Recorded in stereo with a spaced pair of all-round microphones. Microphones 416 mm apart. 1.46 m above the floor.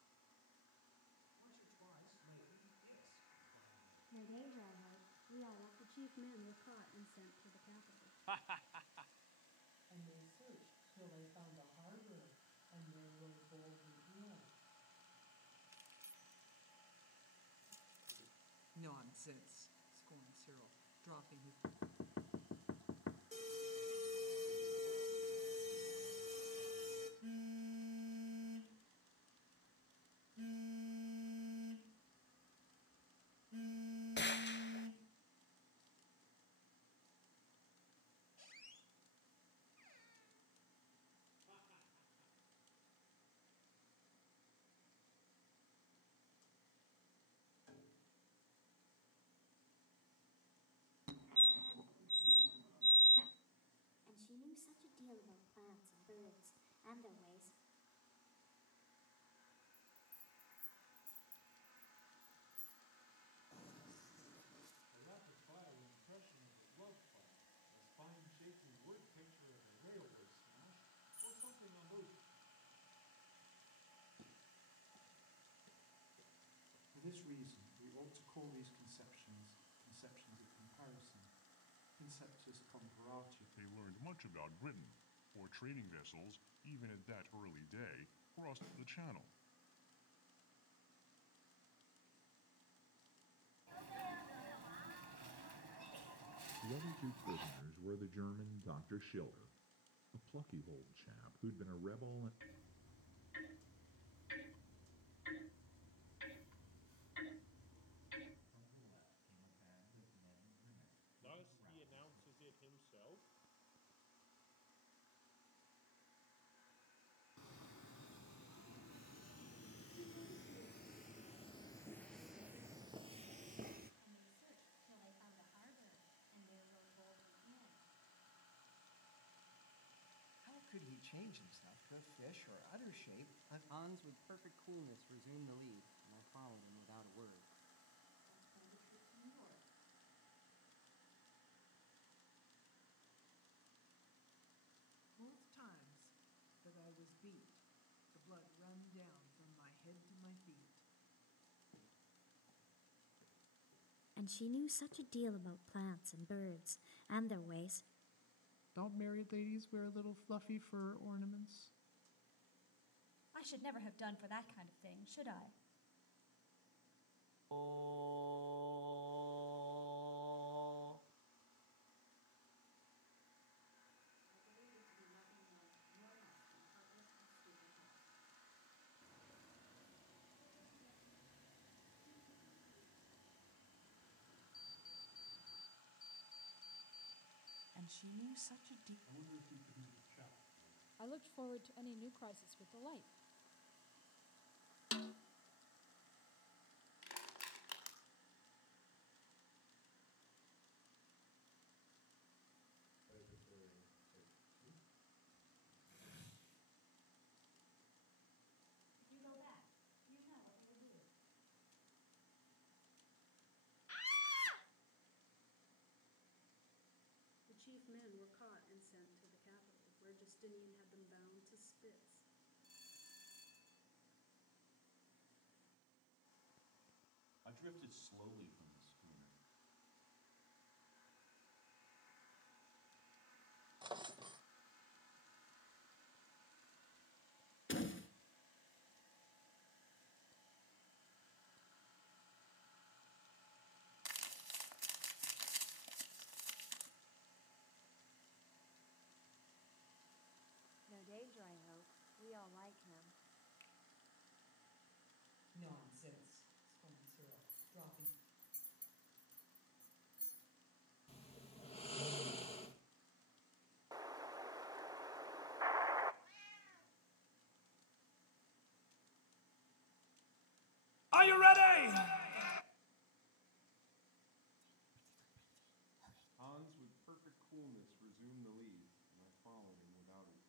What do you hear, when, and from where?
1.4 s a man speaking: 65° left (ahead or behind), 6.5 m
4.1 s a woman speaking: 50° left (ahead or behind), 2.5 m
5.8 s a woman speaking: 30° left (ahead or behind), 1.0 m
8.3 s laughter: 70° right (ahead or behind), 0.5 m
9.9 s a woman speaking: 10° right (ahead or behind), 9.5 m
15.7 s keys jangling: 5° right (ahead or behind), 0.5 m
18.8 s a woman speaking: 40° right (ahead or behind), 1.5 m
21.6 s knocking: 35° left (ahead or behind), 0.6 m
23.3 s an alarm: 15° right (ahead or behind), 3.5 m
27.2 s a phone buzzing: 35° right (ahead or behind), 5.5 m
34.2 s a gunshot: 25° left (ahead or behind), 0.8 m
38.4 s a squeak: 65° left (ahead or behind), 2.5 m
41.5 s laughter: 20° right (ahead or behind), 6 m
47.7 s a piano: 85° left, 3 m
51.1 s a fire alarm: 50° right (ahead or behind), 1.2 m
54.1 s a woman speaking: centre (ahead or behind), 5 m
59.7 s a bell: 50° left (ahead or behind), 1.6 m
63.5 s running footsteps: 15° left (ahead or behind), 3 m; by 64.8 s centre (ahead or behind), 3.5 m
64.9 s a man speaking: 75° right (ahead or behind), 6 m
71.1 s keys jangling: 15° left (ahead or behind), 0.7 m
74.2 s footsteps: 70° right (ahead or behind), 6.5 m; by 76.8 s 55° right (ahead or behind), 5 m
76.9 s a man speaking: 70° right (ahead or behind), 3 m
83.6 s a man speaking: 85° left, 0.8 m
88.6 s a snare drum: 50° right (ahead or behind), 4 m
93.7 s a sneeze: 70° right (ahead or behind), 0.9 m
96.6 s a man speaking: 35° right (ahead or behind), 0.7 m
102.4 s ticking: 50° left (ahead or behind), 5 m
108.5 s a man speaking: 65° right (ahead or behind), 5 m
111.2 s a man speaking: 15° left (ahead or behind), 1.5 m
117.4 s footsteps: 45° left (ahead or behind), 3 m; by 123.9 s 25° right (ahead or behind), 1.8 m
124.0 s a woman speaking: 65° right (ahead or behind), 3 m
130.4 s a man speaking: 75° left (ahead or behind), 1.5 m
133.7 s a man speaking: 60° right (ahead or behind), 0.7 m
138.3 s a woman speaking: 60° right (ahead or behind), 6 m
145.2 s a woman speaking: 40° left (ahead or behind), 2.5 m
151.7 s footsteps: 75° left (ahead or behind), 5 m; by 155.0 s 55° left (ahead or behind), 4.5 m
154.2 s a woman speaking: 30° left (ahead or behind), 0.5 m
158.8 s a woman speaking: 45° left (ahead or behind), 0.6 m
163.3 s a woman speaking: 80° left, 1.5 m
167.5 s singing: 75° right (ahead or behind), 0.7 m
174.3 s a woman speaking: 40° right (ahead or behind), 5 m
179.0 s footsteps: centre (ahead or behind), 8 m; by 185.5 s 50° left (ahead or behind), 12.5 m
184.5 s an alarm clock: 35° left (ahead or behind), 4.5 m
187.8 s a woman speaking: 65° right (ahead or behind), 0.8 m
189.1 s a man speaking: 85° right, 4 m
191.0 s a woman speaking: 10° left (ahead or behind), 0.6 m
194.9 s a snare drum: 35° left (ahead or behind), 1.1 m
197.0 s crushing: 70° left (ahead or behind), 3 m
203.1 s tearing paper: 25° left (ahead or behind), 9 m
209.0 s a woman speaking: 80° left, 6.5 m
213.9 s a scream: 35° left (ahead or behind), 1.3 m
217.5 s a woman speaking: 30° left (ahead or behind), 3.5 m
222.6 s a bell: 35° left (ahead or behind), 4 m
227.4 s a man speaking: 85° right, 3 m
233.8 s a drawer: 10° right (ahead or behind), 0.6 m
237.7 s a door slam: 30° left (ahead or behind), 1.5 m
244.1 s crumpling: 60° right (ahead or behind), 1.6 m
250.9 s a woman speaking: 5° left (ahead or behind), 1.1 m
253.6 s a finger snap: 5° left (ahead or behind), 2 m
255.5 s a woman speaking: 15° right (ahead or behind), 7 m
257.1 s a bell: 35° right (ahead or behind), 1.5 m
261.1 s snoring: 15° left (ahead or behind), 2 m
263.9 s an explosion: 10° right (ahead or behind), 0.7 m
266.2 s a cat meowing: 80° right, 6 m
271.1 s a shout: 45° left (ahead or behind), 0.7 m
274.6 s whispering: 65° right (ahead or behind), 0.7 m
276.4 s a man speaking: 65° right (ahead or behind), 1.6 m